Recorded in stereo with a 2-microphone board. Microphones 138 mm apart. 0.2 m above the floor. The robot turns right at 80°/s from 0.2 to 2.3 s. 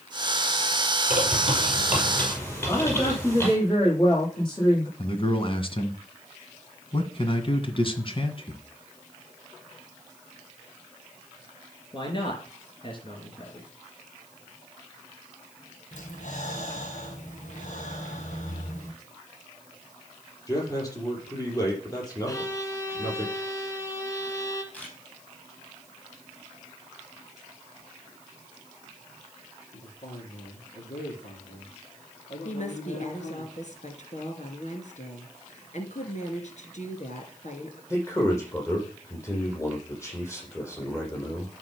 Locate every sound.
1.1 s a bird: 75° right, 5.5 m; by 3.5 s 20° left, 5.5 m
2.7 s a woman speaking: 35° left (ahead or behind), 10 m
5.0 s a man speaking: 40° left (ahead or behind), 1.9 m
11.9 s a man speaking: 35° left (ahead or behind), 3.5 m
15.9 s breathing: 60° left (ahead or behind), 4.5 m
20.5 s a man speaking: 25° left (ahead or behind), 6 m
22.3 s a violin: 25° left (ahead or behind), 2 m
24.7 s a camera shutter: 10° left (ahead or behind), 6 m
29.7 s a man speaking: 65° left (ahead or behind), 5.5 m
32.5 s a woman speaking: 60° left (ahead or behind), 2.5 m
37.9 s a man speaking: 20° left (ahead or behind), 7 m